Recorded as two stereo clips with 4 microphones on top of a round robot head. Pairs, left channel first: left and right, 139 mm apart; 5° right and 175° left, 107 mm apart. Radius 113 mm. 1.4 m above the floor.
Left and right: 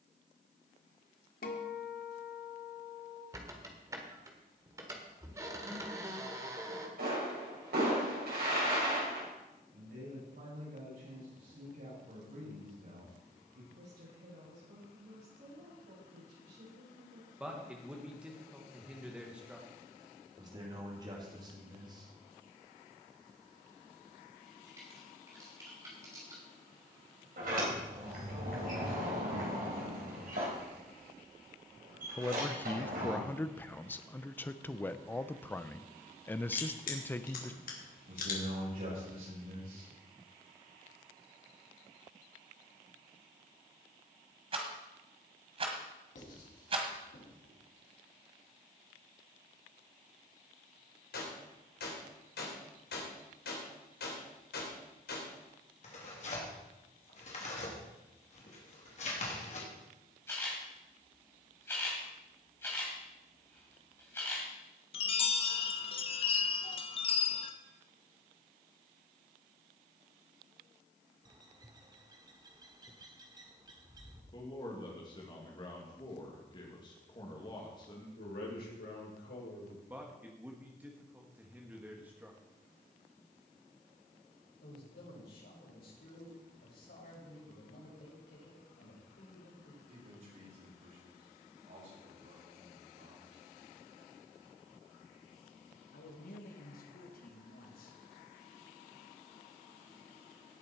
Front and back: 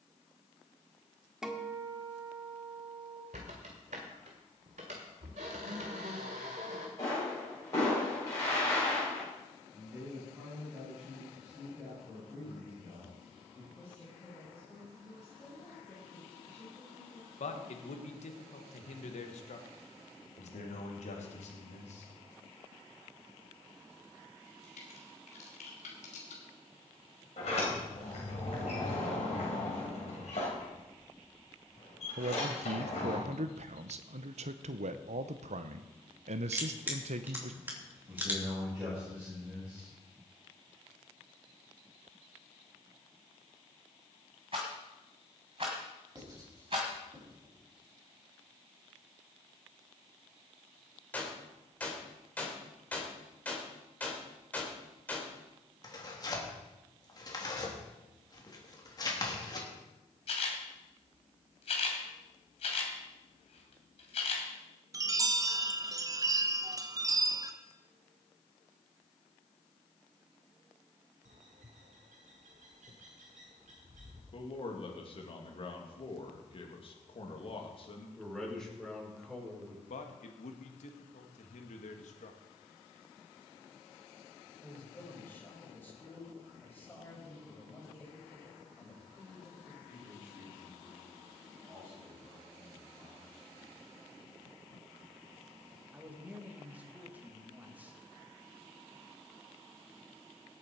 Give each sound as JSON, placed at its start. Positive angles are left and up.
{"t": 1.4, "sound": "a guitar", "azimuth_deg": 90, "distance_m": 1.4}
{"t": 3.3, "sound": "a squeak", "azimuth_deg": -155, "distance_m": 1.4}
{"t": 7.0, "sound": "a pop", "azimuth_deg": -75, "distance_m": 7.5}
{"t": 9.7, "sound": "a man speaking", "azimuth_deg": -110, "distance_m": 7.5}
{"t": 13.7, "sound": "a woman speaking", "azimuth_deg": -80, "distance_m": 7.5}
{"t": 17.4, "sound": "a man speaking", "azimuth_deg": -5, "distance_m": 1.7}
{"t": 20.4, "sound": "a man speaking", "azimuth_deg": -25, "distance_m": 2.5}
{"t": 24.5, "sound": "a crack", "azimuth_deg": -15, "distance_m": 2.5}
{"t": 27.4, "sound": "a sliding door", "azimuth_deg": -50, "distance_m": 4.0}
{"t": 32.2, "sound": "a man speaking", "azimuth_deg": 165, "distance_m": 0.6}
{"t": 36.5, "sound": "crushing", "azimuth_deg": 100, "distance_m": 3.0}
{"t": 38.1, "sound": "a man speaking", "azimuth_deg": -110, "distance_m": 8.0}
{"t": 44.5, "sound": "a rattle", "azimuth_deg": -130, "distance_m": 1.6}
{"t": 46.1, "sound": "writing", "azimuth_deg": 115, "distance_m": 5.5}
{"t": 51.1, "sound": "a gunshot", "azimuth_deg": 70, "distance_m": 3.0}
{"t": 55.8, "sound": "tearing paper", "azimuth_deg": 45, "distance_m": 3.0}
{"t": 60.3, "sound": "a camera shutter", "azimuth_deg": 10, "distance_m": 2.5}
{"t": 64.9, "sound": "a chime", "azimuth_deg": 125, "distance_m": 0.7}
{"t": 71.2, "sound": "a bird", "azimuth_deg": -145, "distance_m": 1.4}
{"t": 74.3, "sound": "a man speaking", "azimuth_deg": 25, "distance_m": 2.5}
{"t": 78.2, "sound": "a man speaking", "azimuth_deg": 80, "distance_m": 5.0}
{"t": 79.9, "sound": "a man speaking", "azimuth_deg": -10, "distance_m": 1.5}
{"t": 84.6, "sound": "a man speaking", "azimuth_deg": 65, "distance_m": 7.0}
{"t": 89.9, "sound": "a man speaking", "azimuth_deg": -115, "distance_m": 8.0}
{"t": 95.9, "sound": "a man speaking", "azimuth_deg": 95, "distance_m": 2.5}